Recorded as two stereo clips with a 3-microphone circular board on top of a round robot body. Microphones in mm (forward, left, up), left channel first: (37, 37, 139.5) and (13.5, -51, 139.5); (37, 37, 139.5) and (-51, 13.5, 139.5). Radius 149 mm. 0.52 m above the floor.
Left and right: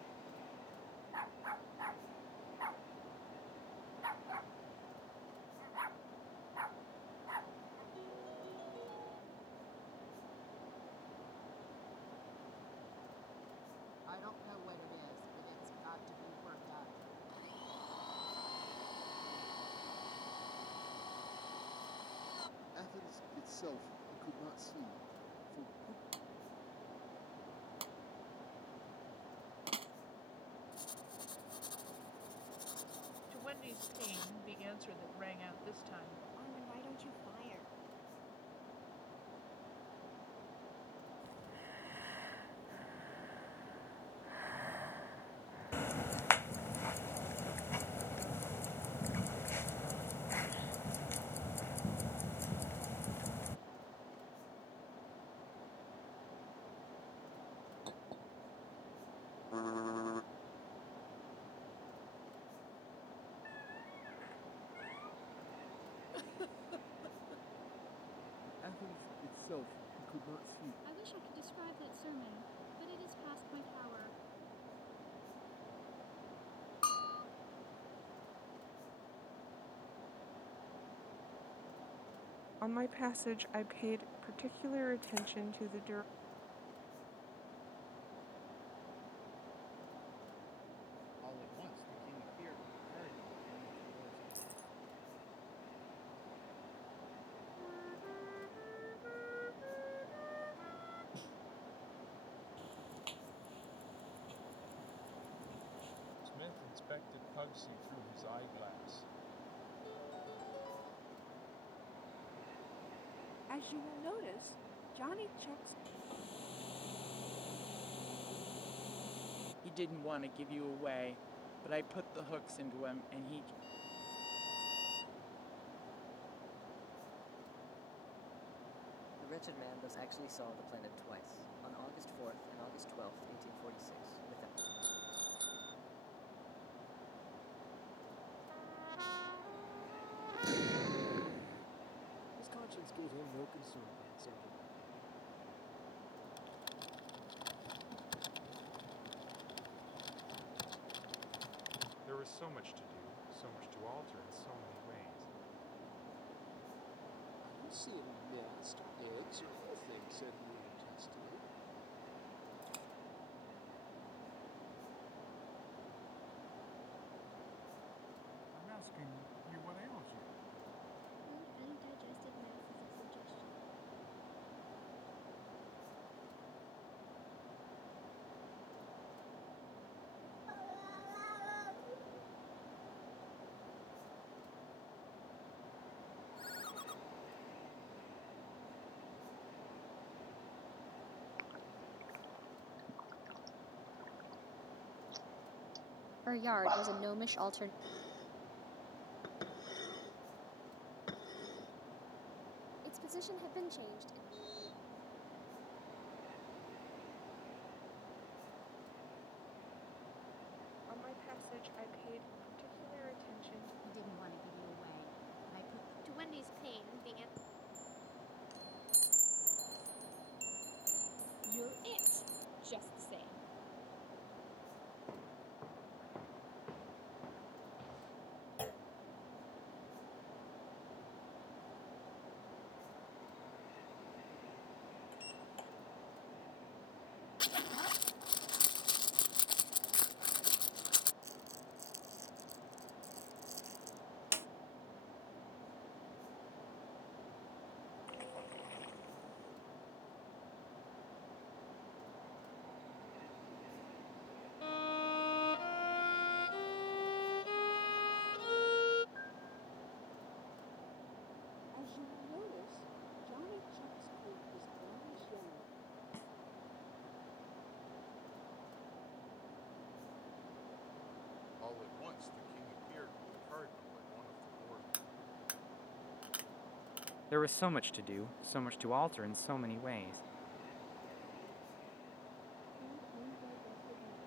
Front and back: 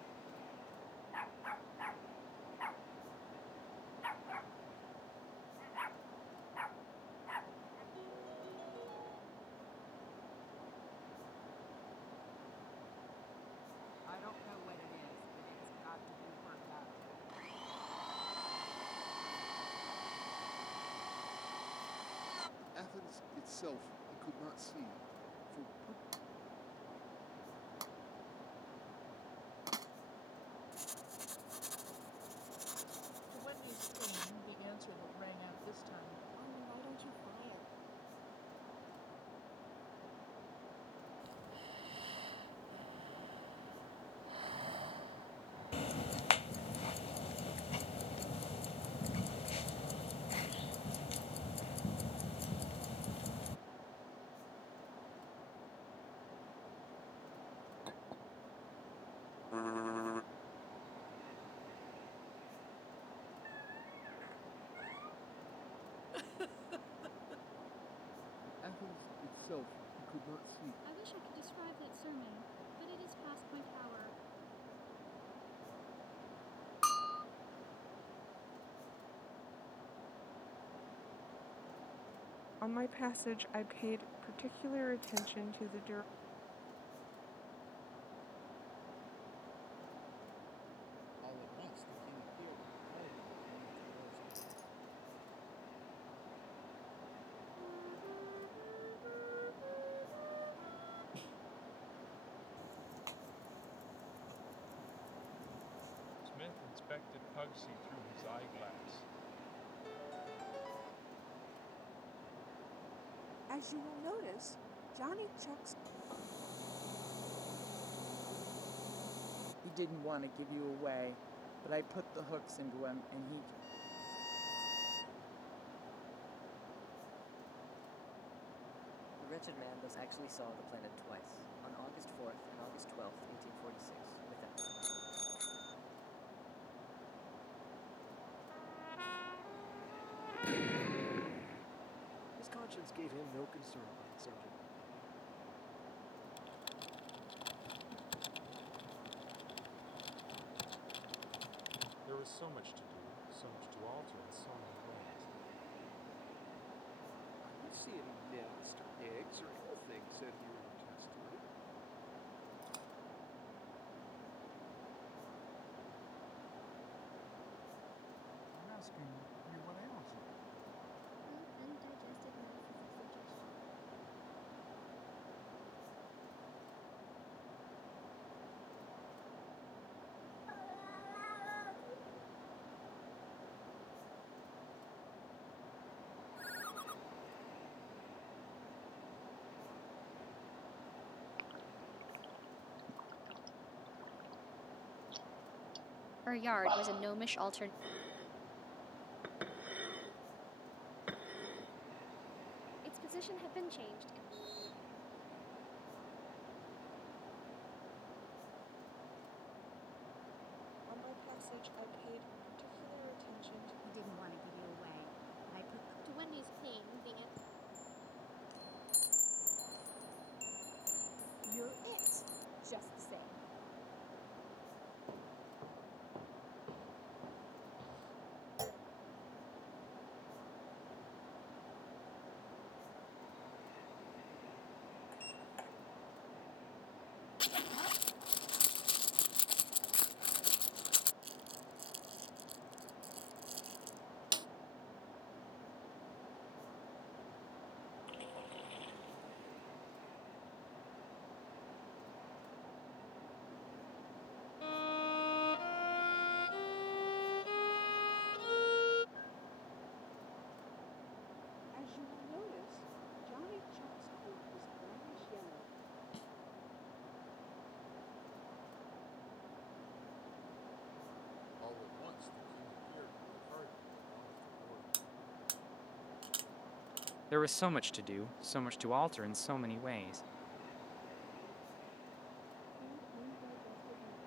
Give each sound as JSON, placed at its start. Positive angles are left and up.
{"t": 1.1, "sound": "a dog barking", "azimuth_deg": -55}
{"t": 8.0, "sound": "a piano", "azimuth_deg": -135}
{"t": 14.1, "sound": "a woman speaking", "azimuth_deg": -55}
{"t": 17.3, "sound": "a blender", "azimuth_deg": 110}
{"t": 22.6, "sound": "a man speaking", "azimuth_deg": 100}
{"t": 26.1, "sound": "a drawer", "azimuth_deg": -115}
{"t": 30.7, "sound": "writing", "azimuth_deg": 110}
{"t": 33.3, "sound": "a woman speaking", "azimuth_deg": -25}
{"t": 36.4, "sound": "a woman speaking", "azimuth_deg": 160}
{"t": 41.2, "sound": "breathing", "azimuth_deg": -175}
{"t": 45.7, "sound": "ticking", "azimuth_deg": 10}
{"t": 57.9, "sound": "a clink", "azimuth_deg": -90}
{"t": 59.5, "sound": "typing on a keyboard", "azimuth_deg": 75}
{"t": 63.5, "sound": "a squeak", "azimuth_deg": 140}
{"t": 66.1, "sound": "a giggle", "azimuth_deg": 105}
{"t": 68.5, "sound": "a man speaking", "azimuth_deg": 60}
{"t": 70.8, "sound": "a woman speaking", "azimuth_deg": -135}
{"t": 76.8, "sound": "a bell", "azimuth_deg": 105}
{"t": 82.6, "sound": "a woman speaking", "azimuth_deg": -45}
{"t": 85.0, "sound": "a splash", "azimuth_deg": 145}
{"t": 91.2, "sound": "a man speaking", "azimuth_deg": 180}
{"t": 94.3, "sound": "a dropped coin", "azimuth_deg": -35}
{"t": 97.5, "sound": "a flute", "azimuth_deg": 170}
{"t": 101.1, "sound": "a snare drum", "azimuth_deg": -145}
{"t": 102.6, "sound": "ticking", "azimuth_deg": -110}
{"t": 106.2, "sound": "a man speaking", "azimuth_deg": -65}
{"t": 109.8, "sound": "a piano", "azimuth_deg": 100}
{"t": 113.5, "sound": "a woman speaking", "azimuth_deg": 145}
{"t": 115.8, "sound": "a hair dryer", "azimuth_deg": 65}
{"t": 119.6, "sound": "a woman speaking", "azimuth_deg": 155}
{"t": 123.6, "sound": "a violin", "azimuth_deg": 75}
{"t": 129.2, "sound": "a man speaking", "azimuth_deg": 50}
{"t": 134.6, "sound": "a bicycle bell", "azimuth_deg": -70}
{"t": 138.5, "sound": "a trumpet", "azimuth_deg": -60}
{"t": 140.3, "sound": "an explosion", "azimuth_deg": -60}
{"t": 142.4, "sound": "a man speaking", "azimuth_deg": 95}
{"t": 146.4, "sound": "typing on a keyboard", "azimuth_deg": 40}
{"t": 152.1, "sound": "a man speaking", "azimuth_deg": 175}
{"t": 157.4, "sound": "a man speaking", "azimuth_deg": -95}
{"t": 162.6, "sound": "a splash", "azimuth_deg": -125}
{"t": 168.5, "sound": "a man speaking", "azimuth_deg": -35}
{"t": 171.3, "sound": "a woman speaking", "azimuth_deg": -120}
{"t": 180.5, "sound": "a scream", "azimuth_deg": -55}
{"t": 186.4, "sound": "a ringtone", "azimuth_deg": 85}
{"t": 191.4, "sound": "a gasp", "azimuth_deg": -150}
{"t": 196.3, "sound": "a woman speaking", "azimuth_deg": -75}
{"t": 197.8, "sound": "dishes clattering", "azimuth_deg": 120}
{"t": 202.8, "sound": "a woman speaking", "azimuth_deg": -60}
{"t": 204.3, "sound": "a car horn", "azimuth_deg": 175}
{"t": 210.9, "sound": "a woman speaking", "azimuth_deg": 180}
{"t": 213.8, "sound": "a woman speaking", "azimuth_deg": 135}
{"t": 216.1, "sound": "a woman speaking", "azimuth_deg": 165}
{"t": 217.4, "sound": "a chime", "azimuth_deg": -45}
{"t": 221.4, "sound": "a woman speaking", "azimuth_deg": -105}
{"t": 225.1, "sound": "footsteps", "azimuth_deg": 180}
{"t": 228.6, "sound": "a clunk", "azimuth_deg": 145}
{"t": 235.1, "sound": "a sliding door", "azimuth_deg": 80}
{"t": 237.4, "sound": "a zipper", "azimuth_deg": 40}
{"t": 241.2, "sound": "crumpling", "azimuth_deg": -165}
{"t": 244.3, "sound": "a snare drum", "azimuth_deg": -165}
{"t": 248.1, "sound": "a splash", "azimuth_deg": 15}
{"t": 254.6, "sound": "a violin", "azimuth_deg": 45}
{"t": 259.1, "sound": "a piano", "azimuth_deg": 15}
{"t": 261.7, "sound": "a woman speaking", "azimuth_deg": -85}
{"t": 266.1, "sound": "a snare drum", "azimuth_deg": 10}
{"t": 271.6, "sound": "a man speaking", "azimuth_deg": -5}
{"t": 274.9, "sound": "cutlery clinking", "azimuth_deg": 180}
{"t": 277.3, "sound": "a man speaking", "azimuth_deg": 110}
{"t": 282.8, "sound": "a woman speaking", "azimuth_deg": -150}